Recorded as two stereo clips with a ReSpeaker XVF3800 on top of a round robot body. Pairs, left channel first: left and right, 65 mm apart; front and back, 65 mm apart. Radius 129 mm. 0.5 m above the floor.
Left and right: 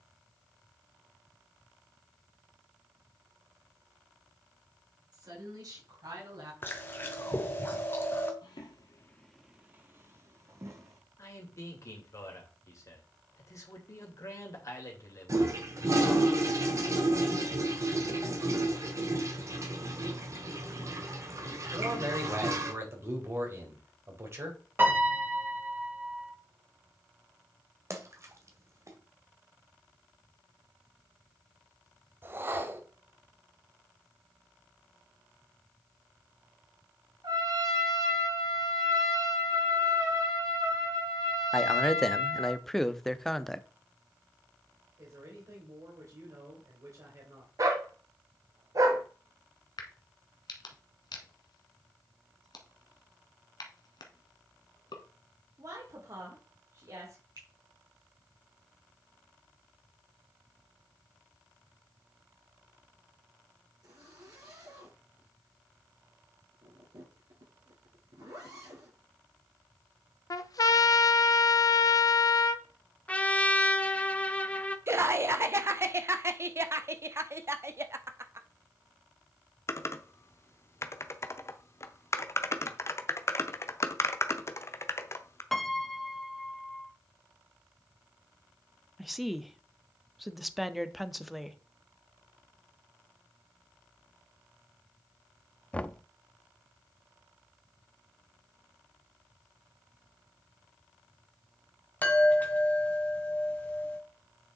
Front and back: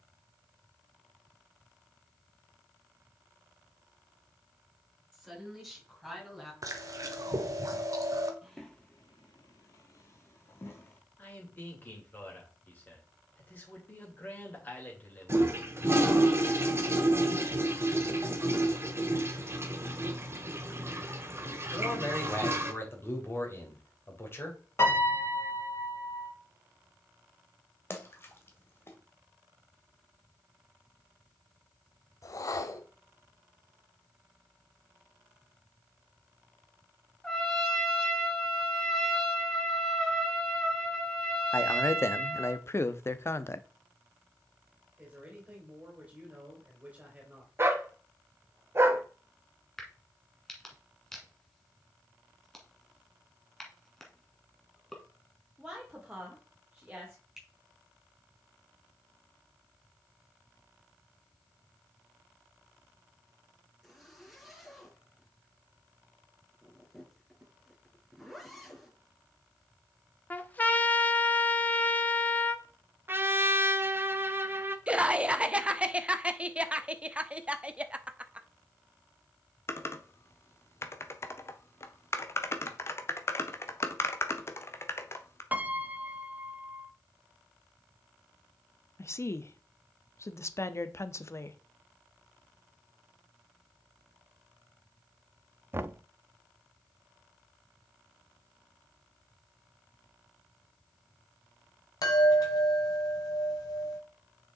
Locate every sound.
5.1 s a woman speaking: 85° right, 4.5 m; by 6.5 s 90° right, 5.5 m
6.6 s chewing: 145° left, 1.1 m
8.4 s footsteps: 95° left, 0.9 m; by 11.0 s 50° right, 1.8 m
11.2 s a man speaking: 60° left, 3 m
15.3 s a toilet flushing: 130° right, 1.3 m
21.7 s a man speaking: 50° right, 3.5 m
24.8 s a piano: 40° right, 3.5 m
27.9 s a splash: 50° right, 1.9 m
32.2 s a whoosh: 35° right, 0.9 m
37.2 s a trumpet: 80° right, 1.8 m
41.5 s a man speaking: 10° left, 0.8 m
45.0 s a man speaking: 115° right, 2.5 m
47.6 s a dog barking: 125° right, 1.2 m
49.8 s a crack: 85° left, 1.3 m
55.6 s a woman speaking: 100° right, 2.5 m
57.4 s a finger snap: 95° right, 4.5 m
63.8 s a zipper: 90° right, 5.5 m
70.3 s a trumpet: 65° left, 0.6 m
73.1 s a trumpet: 150° left, 0.9 m
74.9 s laughter: 115° right, 1.0 m
79.7 s typing on a keyboard: 45° left, 0.9 m
85.5 s a piano: 170° left, 1.0 m
89.0 s a woman speaking: straight ahead, 0.8 m
95.7 s knocking: 150° left, 0.5 m
102.0 s a chime: 25° left, 1.9 m